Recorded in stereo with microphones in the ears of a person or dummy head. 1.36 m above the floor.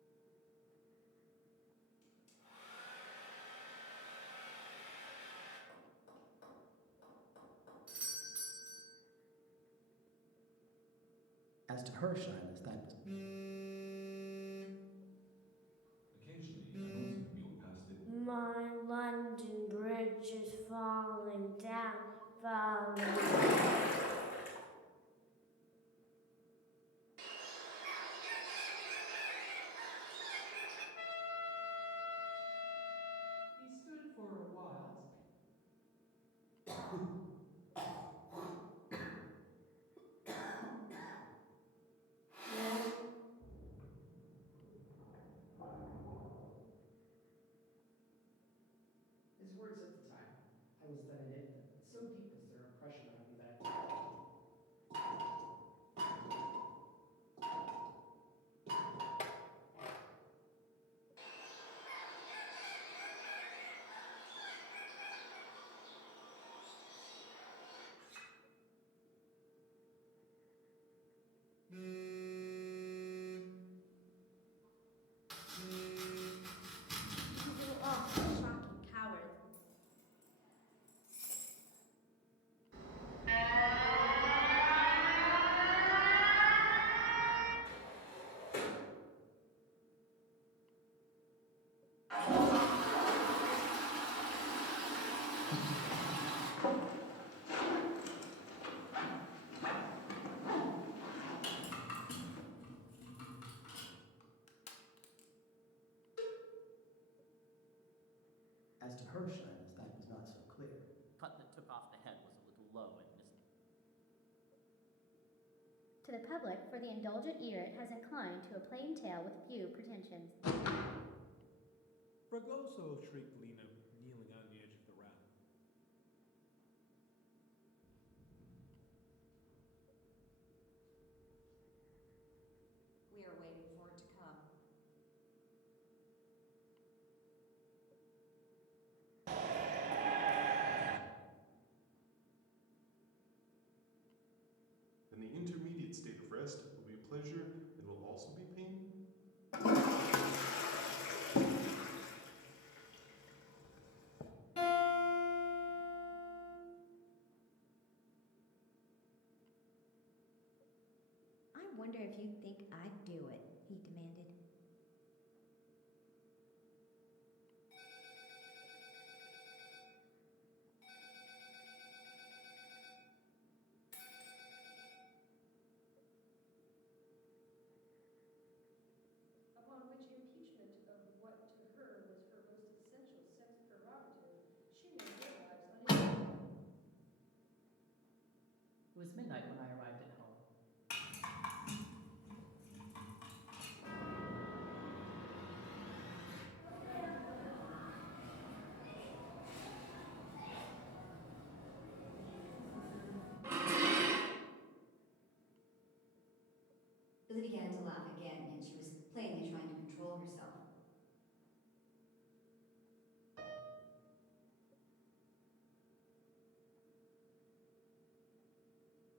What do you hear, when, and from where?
2.0 s a hair dryer: 35° left (ahead or behind), 1.7 m
5.7 s tapping: 55° left (ahead or behind), 3 m
7.9 s a doorbell: 10° right (ahead or behind), 2 m
11.7 s a man speaking: 65° right (ahead or behind), 0.7 m
13.0 s a phone buzzing: 5° right (ahead or behind), 1.0 m
16.1 s a man speaking: 10° left (ahead or behind), 3 m
18.1 s singing: 5° right (ahead or behind), 0.7 m
23.0 s a splash: 40° left (ahead or behind), 1.1 m
27.2 s a bird: 50° right (ahead or behind), 1.8 m
30.9 s a trumpet: 40° left (ahead or behind), 1.0 m
33.6 s a woman speaking: 30° left (ahead or behind), 1.9 m
35.1 s whispering: 50° left (ahead or behind), 1.4 m
36.7 s throat clearing: 5° left (ahead or behind), 1.3 m
43.4 s a splash: 65° left (ahead or behind), 3.5 m
49.4 s a man speaking: 80° left, 2 m
53.6 s knocking: 35° right (ahead or behind), 3 m
59.2 s a clink: 35° left (ahead or behind), 0.6 m
61.2 s a bird: 20° left (ahead or behind), 1.4 m
68.0 s a clink: 10° right (ahead or behind), 3 m
71.7 s a phone buzzing: 10° right (ahead or behind), 1.6 m
75.3 s chopping: centre (ahead or behind), 1.3 m
77.3 s a woman speaking: 45° left (ahead or behind), 0.9 m
79.5 s keys jangling: 20° left (ahead or behind), 0.9 m
82.7 s an alarm: 60° right (ahead or behind), 3.5 m
87.7 s a sliding door: 45° left (ahead or behind), 1.8 m
92.1 s a toilet flushing: centre (ahead or behind), 3 m
95.5 s a zipper: 70° left (ahead or behind), 1.2 m
101.4 s a rattle: 70° left (ahead or behind), 2.0 m
104.2 s crushing: 30° left (ahead or behind), 0.6 m
106.2 s a cowbell: 75° left (ahead or behind), 2 m
108.8 s a man speaking: 90° left, 1.3 m
111.2 s a man speaking: 70° right (ahead or behind), 0.6 m
116.0 s a woman speaking: 15° left (ahead or behind), 0.5 m
120.4 s a whoosh: 75° left (ahead or behind), 0.6 m
122.3 s a man speaking: 40° left (ahead or behind), 0.5 m
127.8 s footsteps: 35° left (ahead or behind), 2 m; by 134.1 s 75° left (ahead or behind), 6.5 m
133.1 s a woman speaking: 25° left (ahead or behind), 1.1 m
139.3 s a shout: 35° right (ahead or behind), 0.5 m
145.1 s a man speaking: 70° right (ahead or behind), 0.8 m
149.5 s a toilet flushing: 60° left (ahead or behind), 0.6 m
154.6 s a guitar: 35° left (ahead or behind), 3 m
161.5 s a woman speaking: 40° left (ahead or behind), 0.5 m
167.7 s a ringtone: 65° left (ahead or behind), 2.5 m
173.9 s a dropped coin: 20° left (ahead or behind), 1.2 m
179.6 s a woman speaking: 35° right (ahead or behind), 2.5 m
185.0 s a rattle: 25° left (ahead or behind), 1.0 m
188.9 s a man speaking: 50° right (ahead or behind), 0.5 m
190.9 s a rattle: 50° left (ahead or behind), 1.3 m
193.8 s a chime: 80° left, 1.4 m
196.6 s a sneeze: 60° left (ahead or behind), 2.5 m
203.4 s dishes clattering: 15° right (ahead or behind), 0.5 m
207.3 s a woman speaking: 40° left (ahead or behind), 2 m
213.4 s a piano: 75° right (ahead or behind), 2 m